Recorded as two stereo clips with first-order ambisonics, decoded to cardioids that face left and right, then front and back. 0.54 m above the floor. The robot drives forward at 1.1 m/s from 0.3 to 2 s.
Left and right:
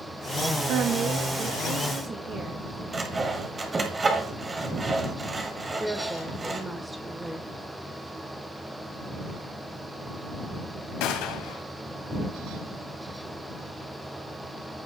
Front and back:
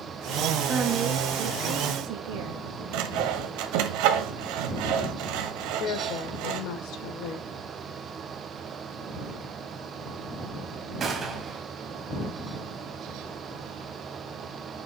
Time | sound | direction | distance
0.7 | a woman speaking | 110° right | 1.0 m
2.9 | sawing | 165° right | 1.5 m
5.8 | a woman speaking | 5° right | 1.9 m
11.0 | a gunshot | 115° left | 1.8 m